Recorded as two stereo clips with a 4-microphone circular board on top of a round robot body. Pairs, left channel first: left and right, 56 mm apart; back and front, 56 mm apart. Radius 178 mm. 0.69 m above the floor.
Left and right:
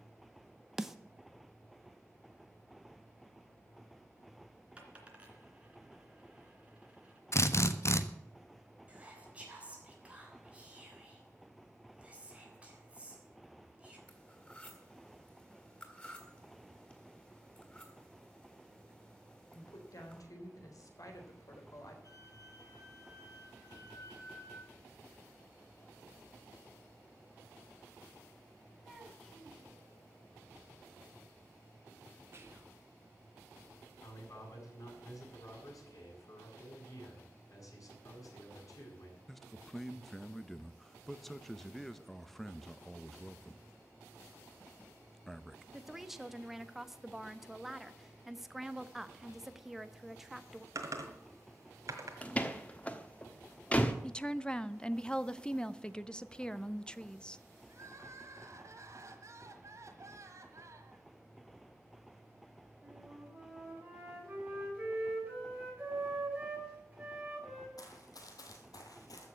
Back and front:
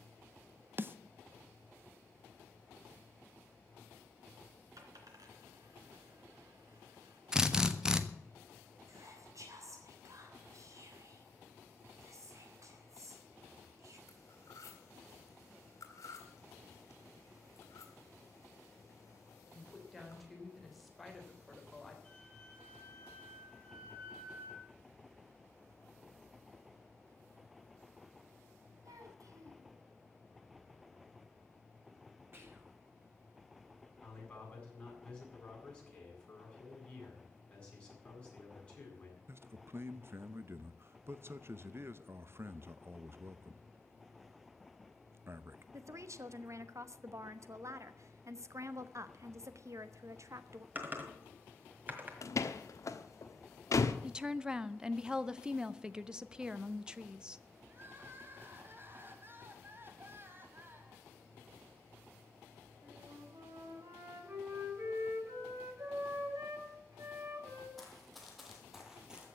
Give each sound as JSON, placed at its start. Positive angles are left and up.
{"t": 0.8, "sound": "a snare drum", "azimuth_deg": -10, "distance_m": 1.3}
{"t": 4.8, "sound": "a dropped coin", "azimuth_deg": -20, "distance_m": 2.5}
{"t": 7.3, "sound": "a drill", "azimuth_deg": 75, "distance_m": 1.5}
{"t": 8.9, "sound": "whispering", "azimuth_deg": -20, "distance_m": 3.5}
{"t": 14.1, "sound": "cutlery clinking", "azimuth_deg": 160, "distance_m": 3.5}
{"t": 19.5, "sound": "a woman speaking", "azimuth_deg": 90, "distance_m": 4.0}
{"t": 22.0, "sound": "a flute", "azimuth_deg": 105, "distance_m": 4.0}
{"t": 28.8, "sound": "a child speaking", "azimuth_deg": 5, "distance_m": 4.0}
{"t": 32.3, "sound": "whispering", "azimuth_deg": -45, "distance_m": 3.5}
{"t": 34.0, "sound": "a man speaking", "azimuth_deg": 110, "distance_m": 7.5}
{"t": 39.3, "sound": "a man speaking", "azimuth_deg": 5, "distance_m": 1.0}
{"t": 45.7, "sound": "a woman speaking", "azimuth_deg": -5, "distance_m": 1.3}
{"t": 50.8, "sound": "typing on a keyboard", "azimuth_deg": -60, "distance_m": 1.7}
{"t": 52.2, "sound": "a door slam", "azimuth_deg": 160, "distance_m": 1.4}
{"t": 54.0, "sound": "a woman speaking", "azimuth_deg": 45, "distance_m": 0.9}
{"t": 57.7, "sound": "crying", "azimuth_deg": -55, "distance_m": 1.2}
{"t": 62.8, "sound": "a flute", "azimuth_deg": -25, "distance_m": 7.5}
{"t": 67.8, "sound": "running footsteps", "azimuth_deg": 90, "distance_m": 2.0}